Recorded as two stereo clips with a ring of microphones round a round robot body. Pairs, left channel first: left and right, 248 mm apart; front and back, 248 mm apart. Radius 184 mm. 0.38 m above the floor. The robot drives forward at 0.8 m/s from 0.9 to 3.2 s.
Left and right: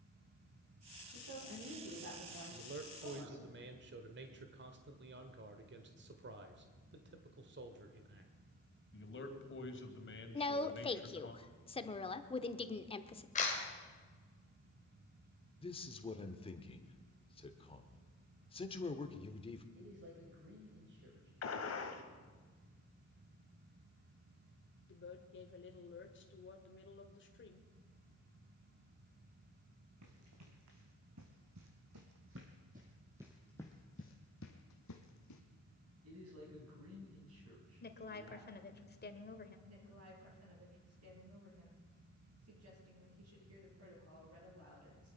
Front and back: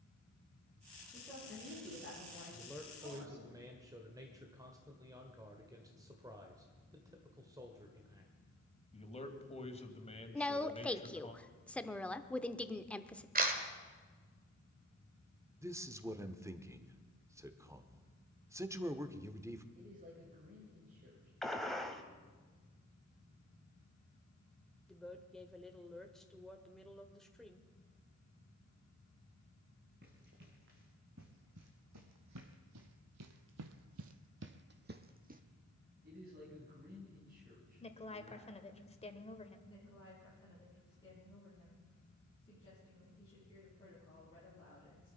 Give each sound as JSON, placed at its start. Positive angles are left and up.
{"t": 1.1, "sound": "a woman speaking", "azimuth_deg": -90, "distance_m": 8.5}
{"t": 2.5, "sound": "a man speaking", "azimuth_deg": -70, "distance_m": 1.2}
{"t": 8.9, "sound": "a man speaking", "azimuth_deg": 60, "distance_m": 2.5}
{"t": 10.3, "sound": "a woman speaking", "azimuth_deg": 75, "distance_m": 0.9}
{"t": 13.3, "sound": "a camera shutter", "azimuth_deg": 140, "distance_m": 2.0}
{"t": 15.6, "sound": "a man speaking", "azimuth_deg": 115, "distance_m": 1.1}
{"t": 19.8, "sound": "a man speaking", "azimuth_deg": -125, "distance_m": 1.9}
{"t": 21.4, "sound": "a gunshot", "azimuth_deg": 90, "distance_m": 1.8}
{"t": 24.9, "sound": "a woman speaking", "azimuth_deg": 90, "distance_m": 1.4}
{"t": 30.0, "sound": "running footsteps", "azimuth_deg": -115, "distance_m": 2.5}
{"t": 36.0, "sound": "a man speaking", "azimuth_deg": -120, "distance_m": 4.0}
{"t": 37.8, "sound": "a woman speaking", "azimuth_deg": 55, "distance_m": 1.8}
{"t": 39.7, "sound": "a woman speaking", "azimuth_deg": -75, "distance_m": 8.5}